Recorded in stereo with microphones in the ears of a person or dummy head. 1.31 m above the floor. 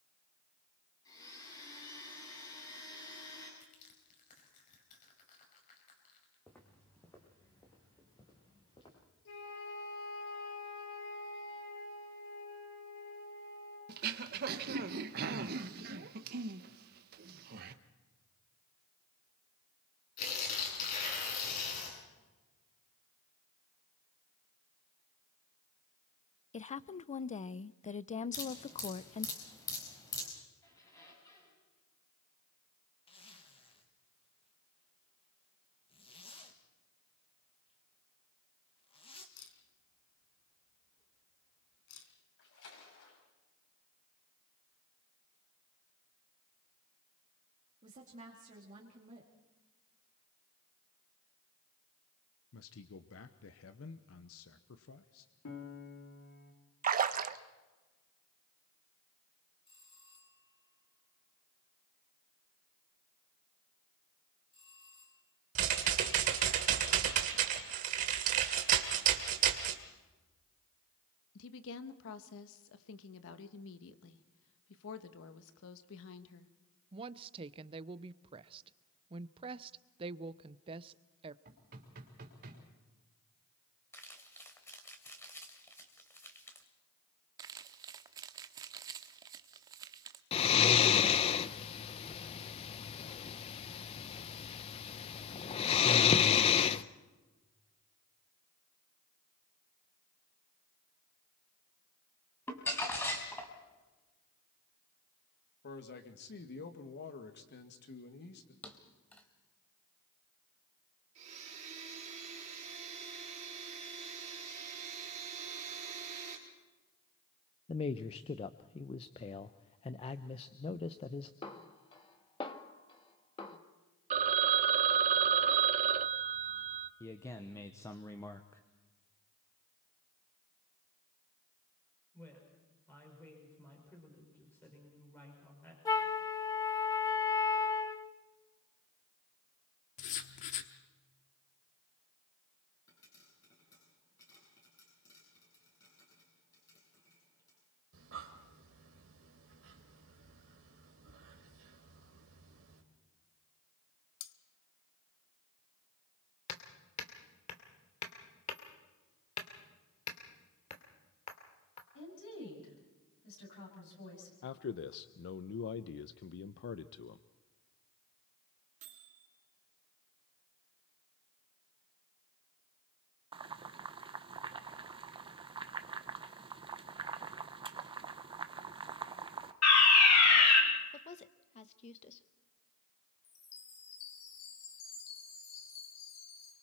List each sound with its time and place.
1.1 s a blender: 15° left (ahead or behind), 8 m
3.6 s crushing: 40° left (ahead or behind), 5.5 m
6.5 s footsteps: 5° left (ahead or behind), 5 m; by 9.0 s 25° left (ahead or behind), 7.5 m
9.2 s a flute: 60° left (ahead or behind), 7.5 m
13.9 s throat clearing: 55° right (ahead or behind), 1.1 m
20.2 s tearing paper: 45° left (ahead or behind), 8 m
26.5 s a woman speaking: 35° left (ahead or behind), 0.5 m
28.3 s dripping: 15° left (ahead or behind), 5.5 m
30.6 s a squeak: 15° left (ahead or behind), 7.5 m
33.1 s a zipper: 25° left (ahead or behind), 1.8 m
39.4 s a camera shutter: 60° left (ahead or behind), 3.5 m
42.4 s a splash: 60° left (ahead or behind), 6.5 m
47.8 s a woman speaking: 40° right (ahead or behind), 2 m
52.5 s a man speaking: 60° left (ahead or behind), 1.0 m
55.5 s a piano: 70° left (ahead or behind), 2.5 m
56.8 s a splash: 45° right (ahead or behind), 0.9 m
59.7 s a bell: 25° left (ahead or behind), 9 m
65.5 s typing on a keyboard: 45° right (ahead or behind), 1.4 m
71.3 s a woman speaking: 65° left (ahead or behind), 1.4 m
76.9 s a woman speaking: 35° right (ahead or behind), 0.6 m
81.5 s knocking: 55° right (ahead or behind), 4 m
83.9 s crumpling: 10° left (ahead or behind), 2.5 m
87.4 s crumpling: 25° right (ahead or behind), 0.9 m
90.3 s snoring: 30° left (ahead or behind), 0.7 m
102.5 s crumpling: 10° left (ahead or behind), 3.5 m
105.6 s a man speaking: 50° left (ahead or behind), 2 m
108.6 s a thud: 5° left (ahead or behind), 2.5 m
111.2 s a blender: 40° right (ahead or behind), 4 m
117.7 s a man speaking: 25° left (ahead or behind), 0.7 m
121.4 s a snare drum: 20° left (ahead or behind), 1.4 m
124.1 s a phone ringing: 40° right (ahead or behind), 0.8 m
127.0 s a man speaking: 10° left (ahead or behind), 0.9 m
132.1 s a woman speaking: 10° left (ahead or behind), 5.5 m
135.8 s a flute: 20° left (ahead or behind), 0.9 m
140.0 s writing: 35° left (ahead or behind), 1.1 m
142.9 s a pop: 15° left (ahead or behind), 9.5 m
147.9 s breathing: 75° right (ahead or behind), 2.5 m
154.2 s cutlery clinking: 60° left (ahead or behind), 1.1 m
156.5 s hammering: 35° left (ahead or behind), 2.5 m
161.9 s a woman speaking: 60° left (ahead or behind), 7.5 m
164.4 s a man speaking: 60° left (ahead or behind), 0.7 m
168.8 s a microwave: 40° right (ahead or behind), 3 m
173.3 s boiling: 30° right (ahead or behind), 0.8 m
179.6 s a fire alarm: 75° left (ahead or behind), 4.5 m
180.9 s a woman speaking: 35° left (ahead or behind), 0.9 m
183.2 s a chime: 75° left (ahead or behind), 6.5 m